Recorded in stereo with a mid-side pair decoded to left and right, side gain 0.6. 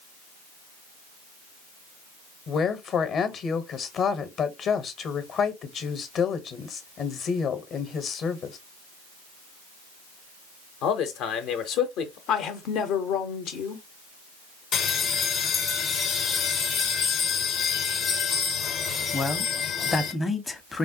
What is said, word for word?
Wherefore Antiochus thought it but just to requite the Jews' diligence and zeal in his service. All this time they were swiftly... I have never wronged you. Well, that night...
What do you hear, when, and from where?
2.5 s a woman speaking: 50° left, 0.8 m
10.8 s a man speaking: 65° left, 0.8 m
12.3 s a woman speaking: 65° left, 0.8 m
14.7 s a bell: 45° left, 0.8 m
19.1 s a man speaking: 20° left, 0.7 m